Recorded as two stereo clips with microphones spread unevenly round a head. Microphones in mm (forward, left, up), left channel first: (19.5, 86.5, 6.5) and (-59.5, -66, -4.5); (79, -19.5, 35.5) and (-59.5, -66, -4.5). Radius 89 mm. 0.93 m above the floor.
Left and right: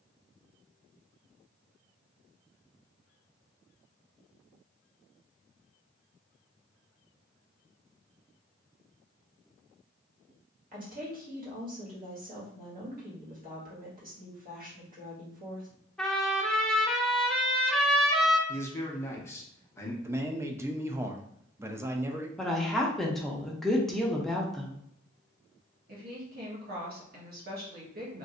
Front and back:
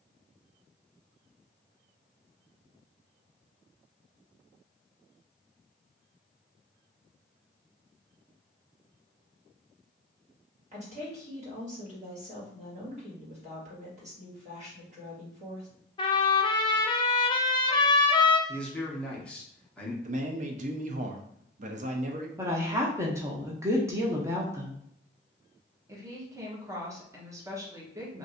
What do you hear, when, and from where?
10.7 s a woman speaking: 145° right, 1.8 m
16.0 s a trumpet: 30° right, 0.6 m
18.5 s a man speaking: 125° left, 0.7 m
20.0 s a man speaking: 170° left, 0.5 m
22.4 s a woman speaking: 155° left, 0.7 m
25.9 s a woman speaking: 110° right, 1.2 m